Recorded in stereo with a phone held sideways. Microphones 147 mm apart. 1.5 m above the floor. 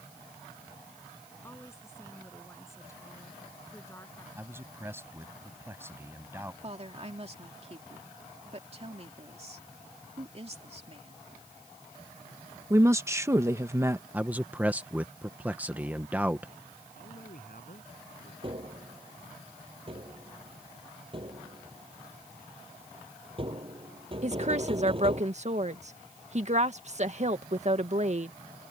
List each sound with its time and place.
1.4 s a woman speaking: 20° left (ahead or behind)
4.3 s a man speaking: 15° right (ahead or behind)
6.6 s a woman speaking: 40° right (ahead or behind)
12.7 s a woman speaking: 20° right (ahead or behind)
14.1 s a man speaking: 10° right (ahead or behind)
16.9 s a man speaking: 70° left (ahead or behind)
18.4 s tapping: 35° right (ahead or behind)
24.2 s a woman speaking: 45° right (ahead or behind)